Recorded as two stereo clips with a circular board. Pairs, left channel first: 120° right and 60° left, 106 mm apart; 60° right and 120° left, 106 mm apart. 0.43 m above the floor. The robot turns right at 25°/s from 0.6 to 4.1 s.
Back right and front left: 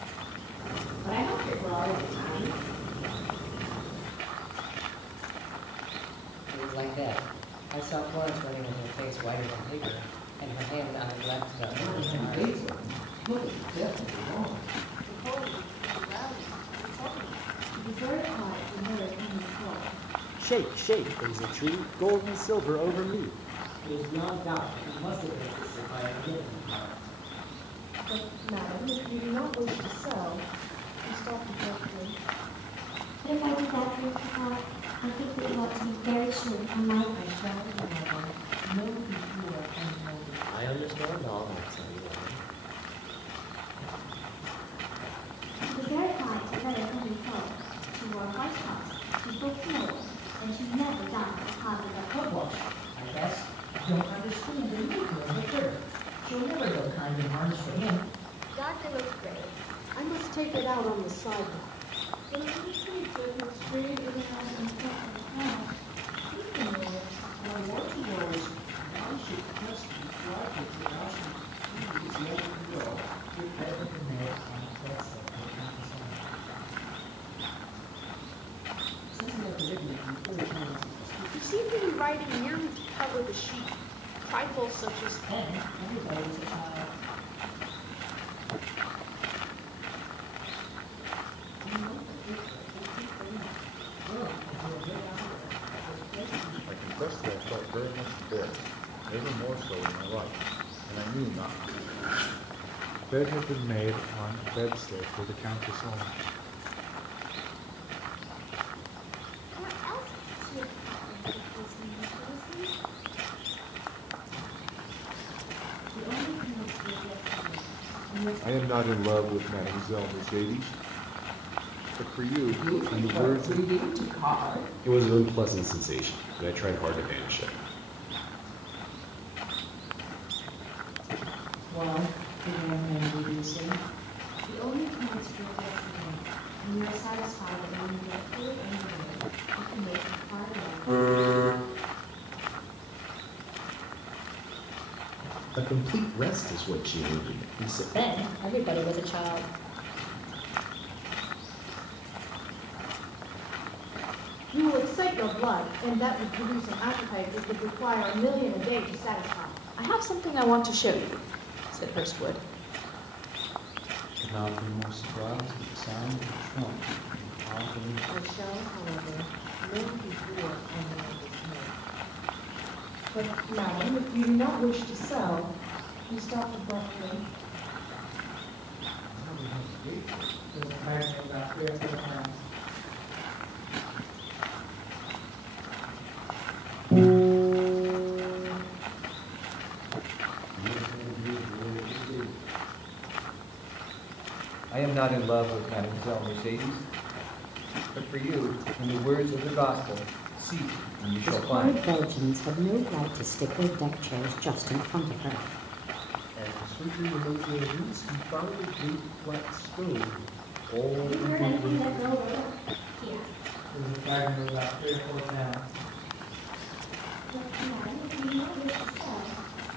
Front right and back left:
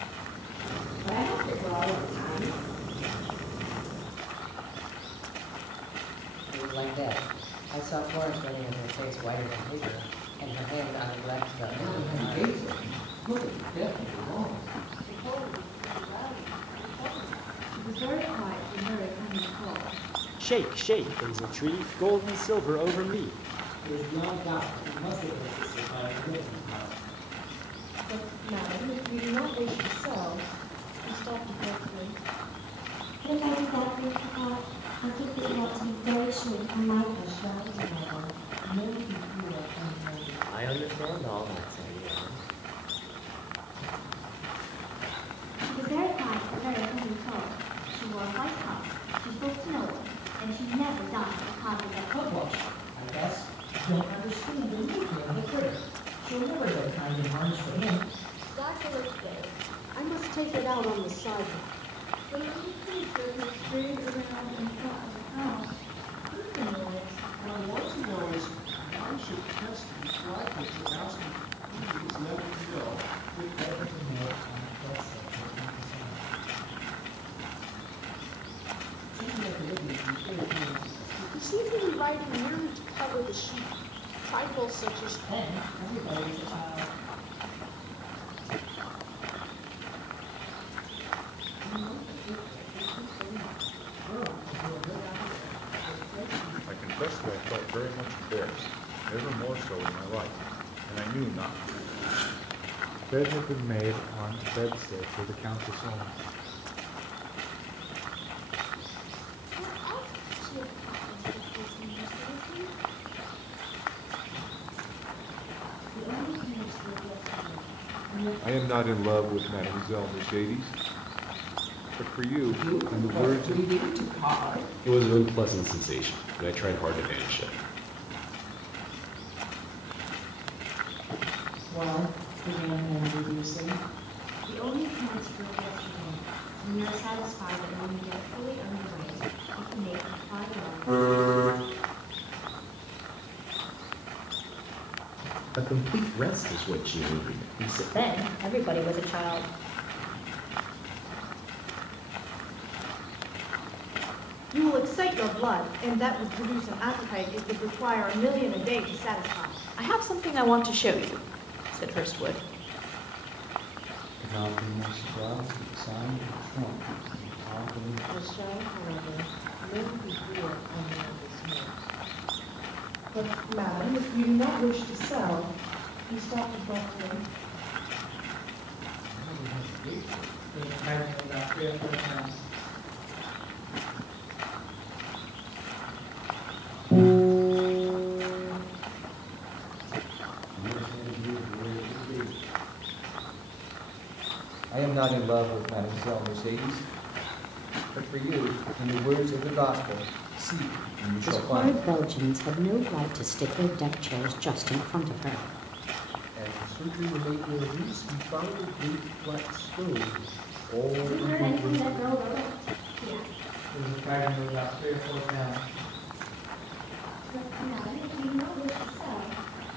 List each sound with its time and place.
1.0 s a woman speaking: 25° right, 5 m; by 2.6 s 10° left, 5 m
6.5 s a man speaking: 100° right, 2.5 m
11.7 s a man speaking: 40° left, 7.5 m
15.1 s a woman speaking: 50° right, 2.5 m
17.7 s a woman speaking: 160° right, 4 m
20.4 s a man speaking: 135° right, 0.8 m
23.8 s a man speaking: 55° right, 4 m
28.1 s a woman speaking: 90° left, 2 m
33.2 s a woman speaking: 80° right, 4 m
37.1 s a woman speaking: 45° right, 3.5 m
40.5 s a man speaking: 125° right, 1.5 m
45.6 s a woman speaking: 170° right, 4.5 m
52.1 s a man speaking: 80° right, 3 m
58.5 s a woman speaking: 135° left, 1.8 m
60.0 s a woman speaking: 90° right, 1.6 m
62.3 s a woman speaking: 55° left, 6.5 m
67.4 s a man speaking: 150° right, 3 m
73.6 s a man speaking: 65° right, 4.5 m
79.1 s a man speaking: 50° left, 6 m
81.3 s a woman speaking: 50° right, 1.3 m
85.3 s a woman speaking: 75° left, 4 m
91.6 s a man speaking: 65° left, 5.5 m
96.7 s a man speaking: 30° left, 1.1 m
101.7 s cutlery clinking: 135° left, 3 m
103.1 s a man speaking: 170° left, 0.7 m
109.6 s a woman speaking: 60° right, 1.4 m
116.0 s a woman speaking: 20° right, 5 m
118.4 s a man speaking: 55° left, 0.9 m
122.6 s a woman speaking: 110° left, 3 m
124.8 s a man speaking: 5° left, 1.4 m
131.7 s a woman speaking: 50° left, 6.5 m
134.5 s a woman speaking: 160° right, 4 m
140.9 s typing on a keyboard: 65° left, 6.5 m
145.6 s a man speaking: 130° right, 1.2 m
147.9 s a woman speaking: 125° right, 1.9 m
154.5 s a woman speaking: 145° right, 1.5 m
159.8 s a woman speaking: 130° right, 1.2 m
164.2 s a man speaking: 150° left, 2 m
168.1 s a woman speaking: 60° right, 1.6 m
173.1 s a woman speaking: 170° left, 2.5 m
179.1 s a man speaking: 105° left, 2.5 m
180.5 s a man speaking: 25° left, 7 m
186.9 s a guitar: 45° left, 6.5 m
190.6 s a man speaking: 45° left, 4 m
194.7 s a man speaking: 165° left, 1.7 m
201.3 s a woman speaking: 50° left, 1.1 m
206.4 s a man speaking: straight behind, 1.5 m
211.0 s a woman speaking: 65° left, 4.5 m
213.7 s a man speaking: 60° left, 6 m
217.3 s a woman speaking: 50° left, 6.5 m